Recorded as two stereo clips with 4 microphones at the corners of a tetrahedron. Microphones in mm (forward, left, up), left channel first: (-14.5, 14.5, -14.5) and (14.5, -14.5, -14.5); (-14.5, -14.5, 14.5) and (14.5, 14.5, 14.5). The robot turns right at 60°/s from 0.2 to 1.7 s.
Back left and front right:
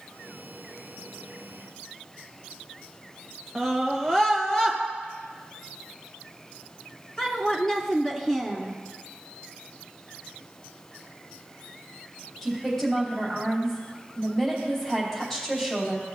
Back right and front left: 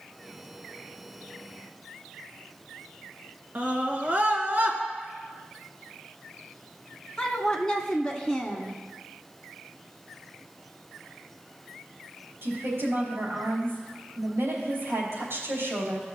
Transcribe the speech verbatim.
Oh! I don't want nothing but him. She picked him up in her arms, and the minute his head touched her shoulder,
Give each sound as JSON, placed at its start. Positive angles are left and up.
{"t": 3.5, "sound": "a scream", "azimuth_deg": 70, "distance_m": 1.7}
{"t": 7.2, "sound": "a woman speaking", "azimuth_deg": 175, "distance_m": 1.3}
{"t": 12.4, "sound": "a woman speaking", "azimuth_deg": 55, "distance_m": 4.0}